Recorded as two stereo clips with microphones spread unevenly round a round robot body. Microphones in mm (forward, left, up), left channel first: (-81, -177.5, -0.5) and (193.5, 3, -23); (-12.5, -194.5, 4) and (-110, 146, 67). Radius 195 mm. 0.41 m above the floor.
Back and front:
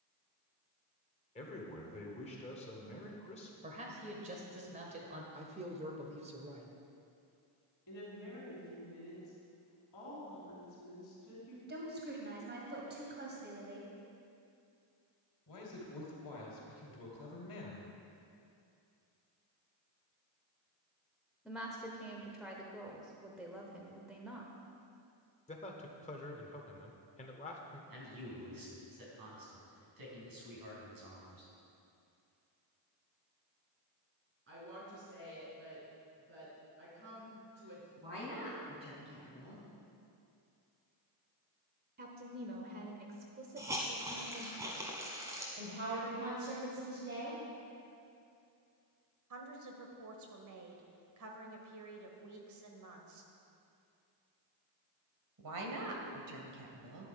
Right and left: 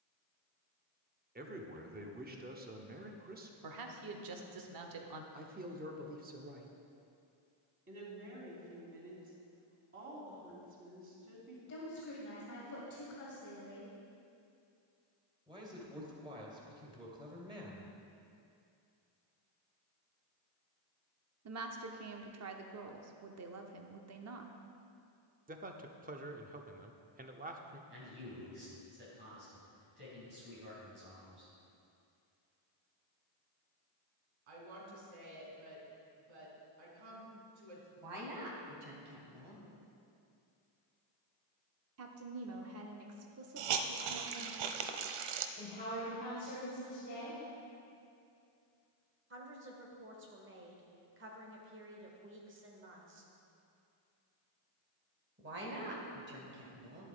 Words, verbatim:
Everywhere they wished us a Merry Perhaps he had just dismounted on I feel your beliefs are right. Don't scrutinize my foot too closely, Lily. Why is it worth while speaking to a clever man? The master came to try the girls. Would they love him? Would they not? Zephyr took pleasure in helping them, and at last con- "And you, Lucy," said Conniston, taking the sweetheart in his arms. Why not, Lieutenant Campbell? Captain Nemo had an explicit message to transport. And how are the pound surfacing today? Hundreds of reports were made, covering a period of weeks and months. Why not, Lieutenant Campbell?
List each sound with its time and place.
1.4 s a man speaking: 160° left, 1.2 m
3.6 s a man speaking: 95° left, 1.2 m
5.3 s a man speaking: 50° left, 1.0 m
7.9 s a woman speaking: 165° left, 3.5 m
11.7 s a woman speaking: 20° right, 1.9 m
15.5 s a man speaking: 170° right, 2.5 m
21.4 s a woman speaking: 115° left, 0.9 m
25.5 s a man speaking: 165° left, 0.8 m
27.9 s a man speaking: 40° left, 4 m
34.5 s a woman speaking: 95° left, 4 m
38.0 s a woman speaking: 110° left, 3.5 m
42.0 s a woman speaking: 70° left, 0.9 m
43.6 s a hiss: 115° left, 0.8 m
45.6 s a woman speaking: 15° right, 2.5 m
49.3 s a woman speaking: 45° left, 1.5 m
55.4 s a woman speaking: 40° left, 1.8 m